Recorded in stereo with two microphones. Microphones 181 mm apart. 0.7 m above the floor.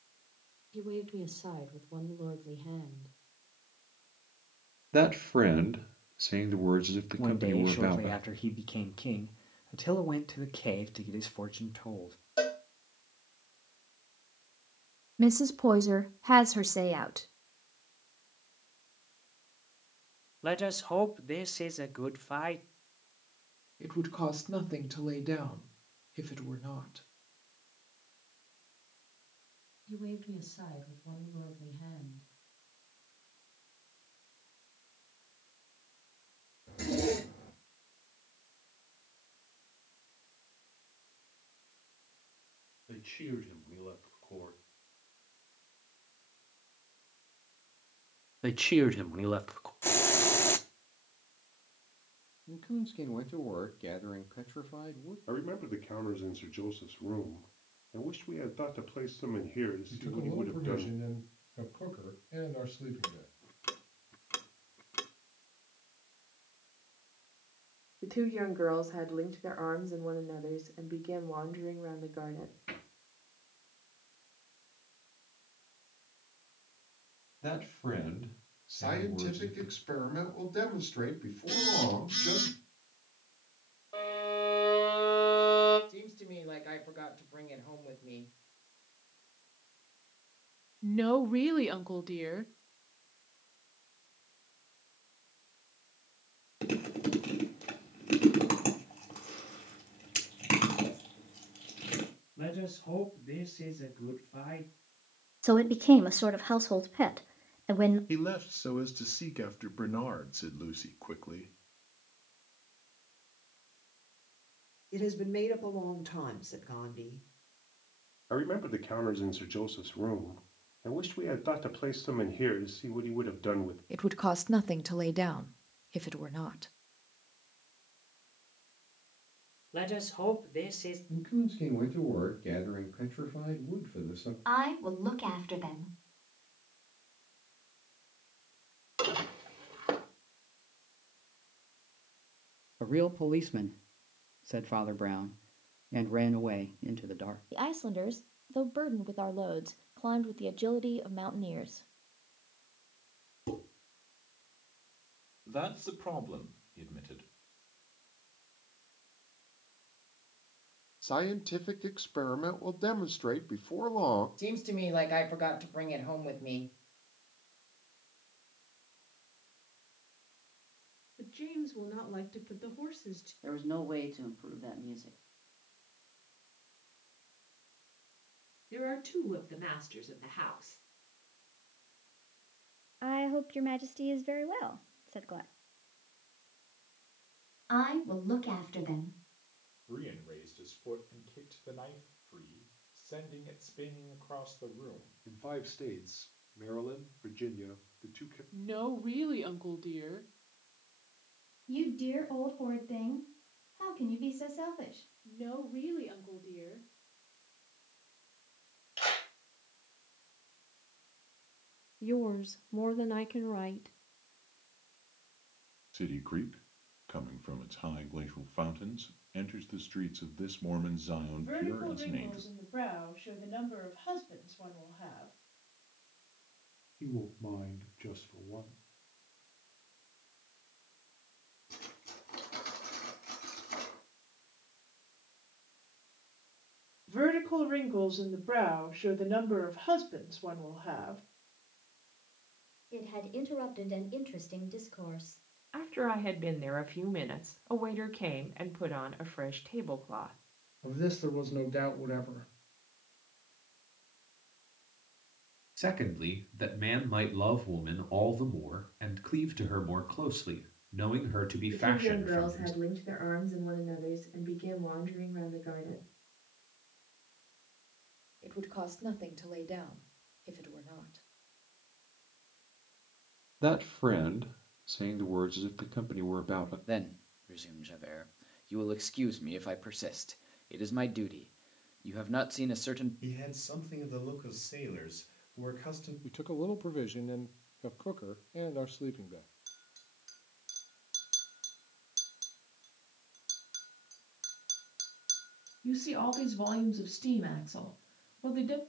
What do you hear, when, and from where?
0.7 s a woman speaking: 35° right (ahead or behind), 1.8 m
4.9 s a man speaking: 55° right (ahead or behind), 1.0 m
7.2 s a man speaking: 25° left (ahead or behind), 0.8 m
12.4 s a cowbell: 25° left (ahead or behind), 1.9 m
15.2 s a woman speaking: 20° right (ahead or behind), 0.5 m
20.4 s a man speaking: centre (ahead or behind), 0.8 m
23.8 s a woman speaking: centre (ahead or behind), 1.4 m
29.9 s a woman speaking: 80° left, 4 m
36.7 s a zipper: 70° left (ahead or behind), 5 m
42.9 s a man speaking: 50° left (ahead or behind), 3.5 m
48.4 s a man speaking: 5° right (ahead or behind), 0.9 m
49.8 s a hiss: 10° left (ahead or behind), 0.5 m
52.5 s a man speaking: 30° left (ahead or behind), 1.0 m
55.3 s a man speaking: 45° left (ahead or behind), 1.1 m
59.9 s a man speaking: 55° left (ahead or behind), 4 m
63.0 s ticking: 15° left (ahead or behind), 0.6 m
68.0 s a woman speaking: 20° right (ahead or behind), 2.0 m
72.7 s a cupboard door: 80° left, 6.5 m
77.4 s a man speaking: 55° left (ahead or behind), 3.5 m
78.7 s a man speaking: 70° left (ahead or behind), 5.5 m
81.5 s a phone buzzing: 30° left (ahead or behind), 2 m
83.9 s a violin: 25° left (ahead or behind), 3 m
85.9 s a woman speaking: 70° left (ahead or behind), 3 m
90.8 s a woman speaking: centre (ahead or behind), 0.6 m
96.6 s chewing: 45° left (ahead or behind), 2.5 m
102.4 s a man speaking: 75° left (ahead or behind), 4.5 m
105.4 s a woman speaking: 10° right (ahead or behind), 0.8 m
108.1 s a man speaking: 10° left (ahead or behind), 1.1 m
114.9 s a woman speaking: 65° left (ahead or behind), 2.5 m
118.3 s a man speaking: 25° left (ahead or behind), 1.7 m
123.9 s a woman speaking: centre (ahead or behind), 0.5 m
129.7 s a man speaking: 50° left (ahead or behind), 2.5 m
131.1 s a man speaking: 65° left (ahead or behind), 3 m
134.4 s a woman speaking: 5° right (ahead or behind), 3 m
139.0 s dishes clattering: 25° right (ahead or behind), 2 m
142.8 s a man speaking: 45° right (ahead or behind), 0.7 m
147.5 s a woman speaking: 35° right (ahead or behind), 0.6 m
153.5 s dishes clattering: 60° left (ahead or behind), 4.5 m
155.5 s a man speaking: 10° right (ahead or behind), 2.5 m
161.0 s a man speaking: 30° left (ahead or behind), 0.8 m
164.4 s a woman speaking: 55° left (ahead or behind), 3 m
171.2 s a woman speaking: 65° left (ahead or behind), 2 m
173.4 s a man speaking: 20° right (ahead or behind), 2.0 m
178.7 s a woman speaking: 80° left, 6 m
183.0 s a woman speaking: 40° right (ahead or behind), 0.6 m
187.7 s a woman speaking: 80° left, 3.5 m
189.9 s a man speaking: 30° left (ahead or behind), 2.5 m
195.2 s a man speaking: 10° left (ahead or behind), 2 m
198.5 s a woman speaking: 30° right (ahead or behind), 1.1 m
201.7 s a woman speaking: 55° left (ahead or behind), 3 m
205.2 s a woman speaking: 40° left (ahead or behind), 1.6 m
209.0 s a clap: 35° left (ahead or behind), 2.5 m
212.0 s a woman speaking: 45° left (ahead or behind), 0.7 m
215.9 s a man speaking: 40° right (ahead or behind), 1.0 m
221.4 s a woman speaking: 50° left (ahead or behind), 3.5 m
227.0 s a man speaking: 55° left (ahead or behind), 1.6 m
231.7 s cutlery clinking: 60° left (ahead or behind), 3.5 m
237.1 s a woman speaking: 35° right (ahead or behind), 1.8 m
242.9 s a woman speaking: 50° left (ahead or behind), 2.5 m
245.7 s a woman speaking: 10° right (ahead or behind), 1.3 m
250.8 s a man speaking: 65° left (ahead or behind), 3 m
255.8 s a man speaking: 50° right (ahead or behind), 1.9 m
261.7 s a woman speaking: 75° left (ahead or behind), 6 m
268.4 s a woman speaking: 35° right (ahead or behind), 2 m
273.6 s a man speaking: 30° right (ahead or behind), 0.8 m
276.9 s a man speaking: centre (ahead or behind), 0.9 m
283.2 s a man speaking: 60° left (ahead or behind), 3.5 m
286.2 s a man speaking: 35° left (ahead or behind), 0.6 m
289.7 s a clink: 20° right (ahead or behind), 3 m
295.8 s a woman speaking: 75° left (ahead or behind), 4.5 m